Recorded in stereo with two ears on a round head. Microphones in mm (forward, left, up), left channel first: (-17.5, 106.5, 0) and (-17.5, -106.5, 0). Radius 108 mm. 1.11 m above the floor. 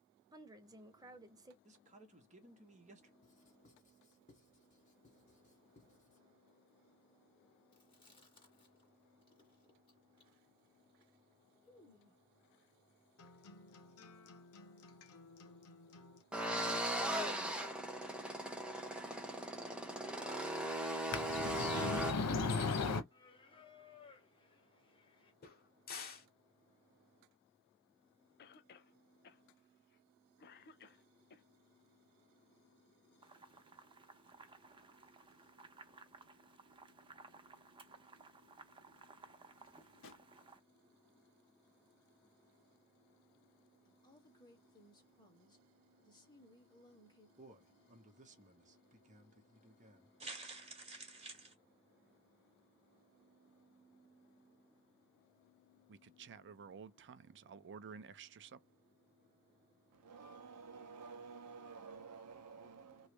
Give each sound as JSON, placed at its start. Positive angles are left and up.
{"t": 0.3, "sound": "a woman speaking", "side_deg": -15, "distance_m": 0.7}
{"t": 1.6, "sound": "a man speaking", "side_deg": -30, "distance_m": 1.4}
{"t": 3.2, "sound": "writing", "side_deg": 30, "distance_m": 2.5}
{"t": 7.7, "sound": "chewing", "side_deg": 25, "distance_m": 2.0}
{"t": 13.2, "sound": "a guitar", "side_deg": 65, "distance_m": 0.9}
{"t": 16.3, "sound": "a drill", "side_deg": -5, "distance_m": 1.0}
{"t": 21.1, "sound": "a bird", "side_deg": 70, "distance_m": 0.8}
{"t": 23.1, "sound": "singing", "side_deg": 20, "distance_m": 0.9}
{"t": 25.4, "sound": "a crack", "side_deg": 40, "distance_m": 1.0}
{"t": 28.4, "sound": "a cough", "side_deg": 40, "distance_m": 0.5}
{"t": 33.2, "sound": "boiling", "side_deg": -20, "distance_m": 0.5}
{"t": 39.6, "sound": "a drawer", "side_deg": 60, "distance_m": 1.1}
{"t": 43.9, "sound": "a woman speaking", "side_deg": 20, "distance_m": 2.0}
{"t": 47.4, "sound": "a man speaking", "side_deg": -35, "distance_m": 1.2}
{"t": 50.2, "sound": "crumpling", "side_deg": -30, "distance_m": 1.8}
{"t": 55.9, "sound": "a man speaking", "side_deg": -50, "distance_m": 0.5}
{"t": 59.9, "sound": "singing", "side_deg": -75, "distance_m": 0.6}